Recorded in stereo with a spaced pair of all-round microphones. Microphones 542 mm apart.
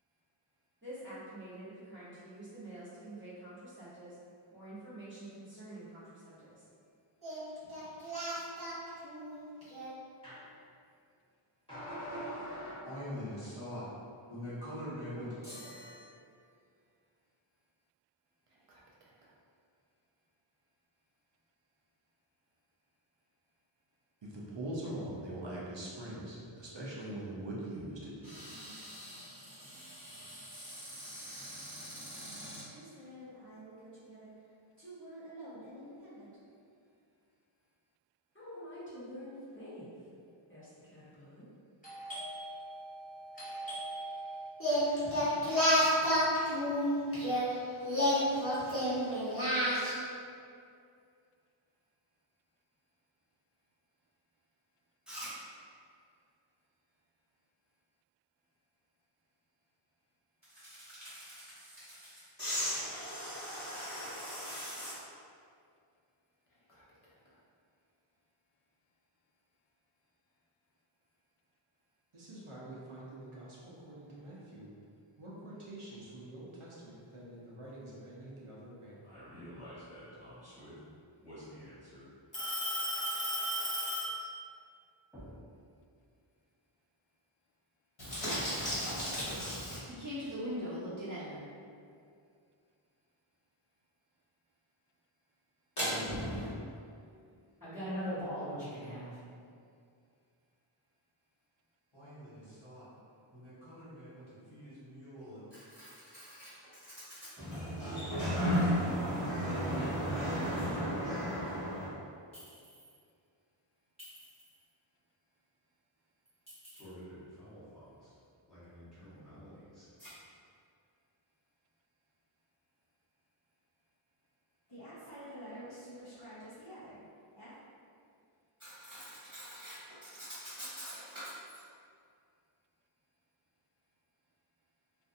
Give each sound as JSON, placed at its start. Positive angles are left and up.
{"t": 0.8, "sound": "a woman speaking", "side_deg": -20, "distance_m": 1.0}
{"t": 7.2, "sound": "singing", "side_deg": -45, "distance_m": 1.0}
{"t": 10.2, "sound": "a squeak", "side_deg": 10, "distance_m": 1.1}
{"t": 12.8, "sound": "a man speaking", "side_deg": 60, "distance_m": 1.0}
{"t": 15.4, "sound": "a chime", "side_deg": -5, "distance_m": 1.0}
{"t": 18.5, "sound": "whispering", "side_deg": -75, "distance_m": 0.6}
{"t": 24.2, "sound": "a man speaking", "side_deg": -55, "distance_m": 0.6}
{"t": 28.2, "sound": "a cupboard door", "side_deg": 35, "distance_m": 1.6}
{"t": 32.7, "sound": "a woman speaking", "side_deg": -25, "distance_m": 0.8}
{"t": 38.4, "sound": "a woman speaking", "side_deg": 20, "distance_m": 0.7}
{"t": 41.8, "sound": "a doorbell", "side_deg": 15, "distance_m": 1.0}
{"t": 44.6, "sound": "singing", "side_deg": 25, "distance_m": 0.9}
{"t": 55.1, "sound": "chewing", "side_deg": 0, "distance_m": 0.5}
{"t": 60.4, "sound": "a crack", "side_deg": -40, "distance_m": 1.4}
{"t": 62.4, "sound": "breathing", "side_deg": 40, "distance_m": 1.0}
{"t": 66.5, "sound": "whispering", "side_deg": 70, "distance_m": 0.8}
{"t": 72.1, "sound": "a man speaking", "side_deg": -65, "distance_m": 0.7}
{"t": 79.0, "sound": "a man speaking", "side_deg": -15, "distance_m": 1.5}
{"t": 82.3, "sound": "a phone ringing", "side_deg": 15, "distance_m": 0.6}
{"t": 85.1, "sound": "a thud", "side_deg": -5, "distance_m": 1.1}
{"t": 88.0, "sound": "crumpling", "side_deg": 60, "distance_m": 1.4}
{"t": 89.9, "sound": "a woman speaking", "side_deg": -40, "distance_m": 0.5}
{"t": 95.8, "sound": "a door slam", "side_deg": 45, "distance_m": 1.1}
{"t": 97.6, "sound": "a man speaking", "side_deg": -15, "distance_m": 1.1}
{"t": 101.9, "sound": "a man speaking", "side_deg": 60, "distance_m": 1.4}
{"t": 105.5, "sound": "cutlery clinking", "side_deg": 35, "distance_m": 1.4}
{"t": 107.4, "sound": "a sliding door", "side_deg": 0, "distance_m": 1.0}
{"t": 112.3, "sound": "a clink", "side_deg": -10, "distance_m": 1.3}
{"t": 116.7, "sound": "a man speaking", "side_deg": 0, "distance_m": 1.3}
{"t": 120.0, "sound": "a thud", "side_deg": 0, "distance_m": 1.4}
{"t": 124.7, "sound": "a woman speaking", "side_deg": 45, "distance_m": 0.7}
{"t": 128.6, "sound": "cutlery clinking", "side_deg": -10, "distance_m": 1.4}